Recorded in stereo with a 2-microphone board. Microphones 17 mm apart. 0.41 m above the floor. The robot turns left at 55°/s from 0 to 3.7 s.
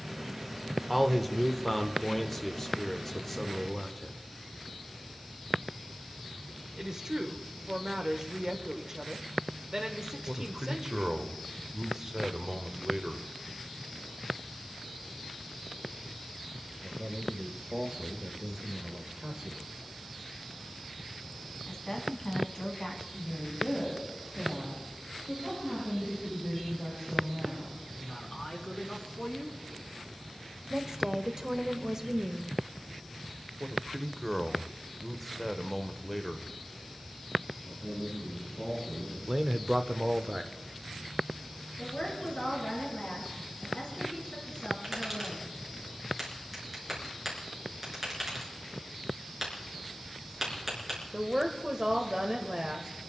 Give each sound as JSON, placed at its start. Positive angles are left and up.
{"t": 0.9, "sound": "a man speaking", "side_deg": -5, "distance_m": 1.1}
{"t": 6.8, "sound": "a woman speaking", "side_deg": -30, "distance_m": 1.3}
{"t": 10.3, "sound": "a man speaking", "side_deg": -25, "distance_m": 1.4}
{"t": 16.8, "sound": "a man speaking", "side_deg": -40, "distance_m": 1.4}
{"t": 21.7, "sound": "a woman speaking", "side_deg": 45, "distance_m": 3.0}
{"t": 23.1, "sound": "a woman speaking", "side_deg": 30, "distance_m": 9.0}
{"t": 28.0, "sound": "a man speaking", "side_deg": 50, "distance_m": 4.0}
{"t": 30.7, "sound": "a woman speaking", "side_deg": -30, "distance_m": 1.4}
{"t": 33.6, "sound": "a man speaking", "side_deg": 5, "distance_m": 1.1}
{"t": 37.6, "sound": "a man speaking", "side_deg": 45, "distance_m": 9.0}
{"t": 39.3, "sound": "a man speaking", "side_deg": -20, "distance_m": 0.8}
{"t": 41.8, "sound": "a woman speaking", "side_deg": 75, "distance_m": 6.0}
{"t": 44.8, "sound": "tapping", "side_deg": 0, "distance_m": 5.5}
{"t": 51.1, "sound": "a woman speaking", "side_deg": -30, "distance_m": 1.3}